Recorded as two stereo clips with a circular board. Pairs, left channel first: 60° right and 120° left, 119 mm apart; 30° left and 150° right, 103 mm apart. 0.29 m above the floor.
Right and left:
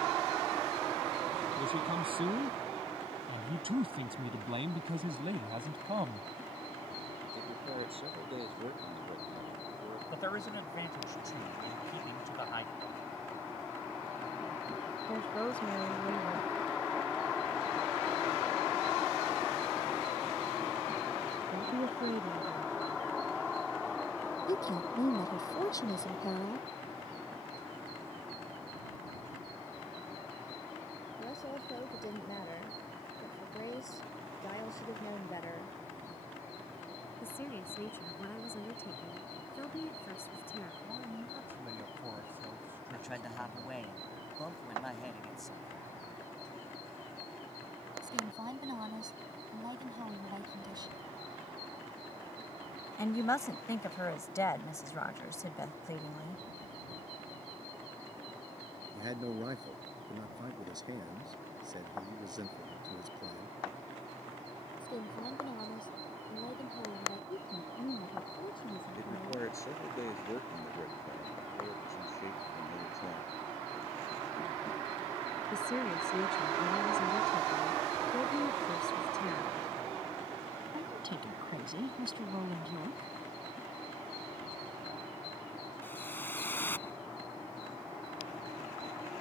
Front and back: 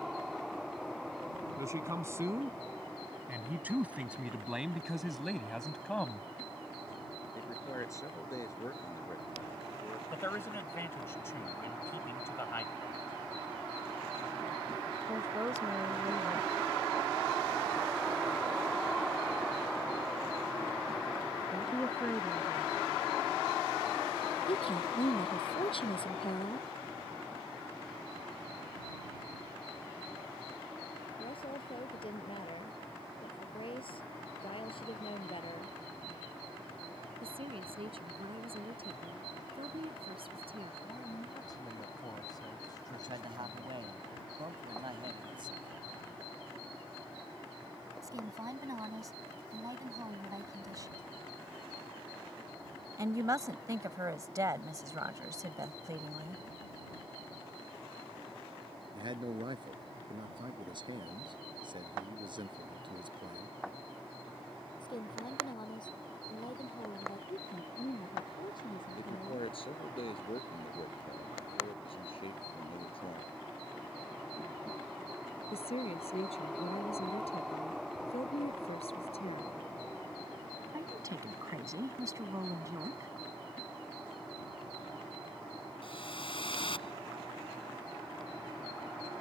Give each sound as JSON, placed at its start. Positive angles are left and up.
{"t": 1.6, "sound": "a man speaking", "azimuth_deg": 155}
{"t": 7.3, "sound": "a man speaking", "azimuth_deg": 90}
{"t": 10.1, "sound": "a man speaking", "azimuth_deg": -20}
{"t": 15.1, "sound": "a woman speaking", "azimuth_deg": -130}
{"t": 21.5, "sound": "a woman speaking", "azimuth_deg": 105}
{"t": 24.5, "sound": "a woman speaking", "azimuth_deg": 0}
{"t": 31.2, "sound": "a woman speaking", "azimuth_deg": 0}
{"t": 37.2, "sound": "a woman speaking", "azimuth_deg": -130}
{"t": 40.8, "sound": "a man speaking", "azimuth_deg": 55}
{"t": 42.9, "sound": "a man speaking", "azimuth_deg": -150}
{"t": 48.0, "sound": "a woman speaking", "azimuth_deg": 165}
{"t": 53.0, "sound": "a woman speaking", "azimuth_deg": -110}
{"t": 58.9, "sound": "a man speaking", "azimuth_deg": 175}
{"t": 64.8, "sound": "a woman speaking", "azimuth_deg": -10}
{"t": 67.3, "sound": "a woman speaking", "azimuth_deg": -15}
{"t": 69.0, "sound": "a man speaking", "azimuth_deg": 5}
{"t": 75.5, "sound": "a woman speaking", "azimuth_deg": 25}
{"t": 80.7, "sound": "a woman speaking", "azimuth_deg": 160}
{"t": 85.8, "sound": "a whoosh", "azimuth_deg": 10}